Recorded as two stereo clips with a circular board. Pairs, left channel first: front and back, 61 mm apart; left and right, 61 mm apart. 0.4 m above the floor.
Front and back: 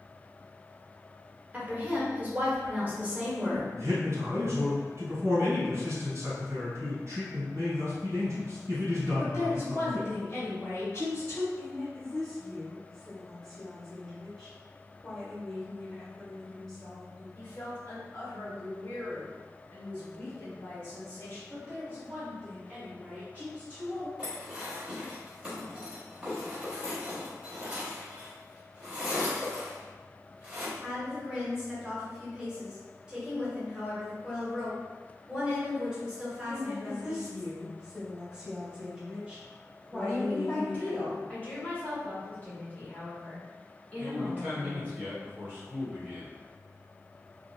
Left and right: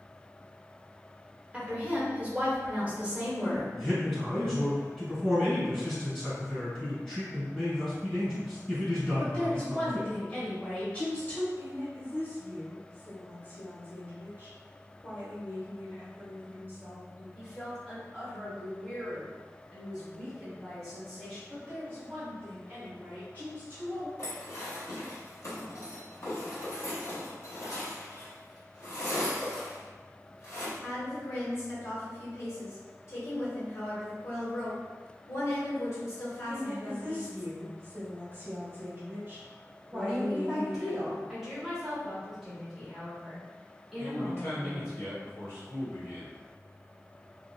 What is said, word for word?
After him, his wife pronounced the same word. Hypnotize or to perform any resistant psychotherapeutic treatment may thus be dangerous if it is done. But there's one thing anyway. Jim's token. Is this you? said Alcia's image, quietly making an effort in himself. He felt unutterably weary and was weakened by a sensation. But there's one thing anyway. Jim's too old. Stepped off a few paces, taking with him, however, the coiled rope, one end of which was still fastened. Is this you? said Alexios Androvich. Why do you need that deal? I drew myself up with dignity, however. In a moment. Ten minutes yet before school begins.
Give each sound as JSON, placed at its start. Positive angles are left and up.
{"t": 1.5, "sound": "a woman speaking", "azimuth_deg": -140, "distance_m": 1.0}
{"t": 3.8, "sound": "a man speaking", "azimuth_deg": 165, "distance_m": 2.0}
{"t": 9.2, "sound": "a woman speaking", "azimuth_deg": 25, "distance_m": 1.3}
{"t": 11.6, "sound": "a woman speaking", "azimuth_deg": -75, "distance_m": 1.7}
{"t": 17.4, "sound": "a woman speaking", "azimuth_deg": 0, "distance_m": 1.0}
{"t": 21.5, "sound": "a woman speaking", "azimuth_deg": -135, "distance_m": 1.2}
{"t": 24.2, "sound": "dishes clattering", "azimuth_deg": 115, "distance_m": 1.2}
{"t": 30.8, "sound": "a woman speaking", "azimuth_deg": 110, "distance_m": 1.7}
{"t": 36.5, "sound": "a woman speaking", "azimuth_deg": -115, "distance_m": 1.2}
{"t": 39.9, "sound": "a woman speaking", "azimuth_deg": 0, "distance_m": 1.0}
{"t": 41.3, "sound": "a woman speaking", "azimuth_deg": -15, "distance_m": 1.3}
{"t": 44.0, "sound": "a man speaking", "azimuth_deg": 130, "distance_m": 1.4}